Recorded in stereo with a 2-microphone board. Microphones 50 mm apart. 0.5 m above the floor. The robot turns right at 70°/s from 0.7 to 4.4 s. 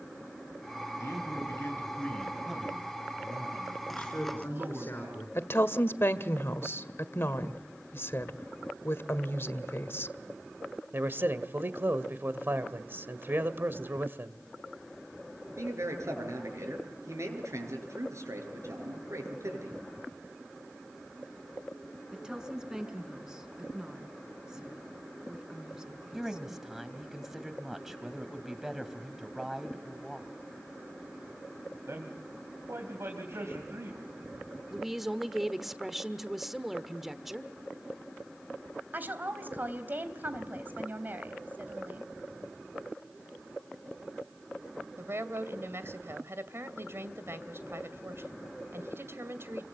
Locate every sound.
1.0 s a man speaking: 75° left, 4 m; by 4.9 s 45° right, 4 m
3.9 s a man speaking: 15° left, 7.5 m; by 5.2 s 50° left, 7.5 m
5.3 s a woman speaking: 55° left (ahead or behind), 1.8 m
10.9 s a man speaking: 50° right (ahead or behind), 1.9 m
15.6 s a man speaking: 80° right, 10 m
22.1 s a woman speaking: 15° right (ahead or behind), 4.5 m
26.1 s a woman speaking: 10° right (ahead or behind), 2.5 m
31.9 s a man speaking: 70° right (ahead or behind), 3.5 m
34.7 s a woman speaking: 5° right (ahead or behind), 1.3 m
38.9 s a woman speaking: 40° right (ahead or behind), 3.5 m
45.0 s a woman speaking: 60° right (ahead or behind), 2.5 m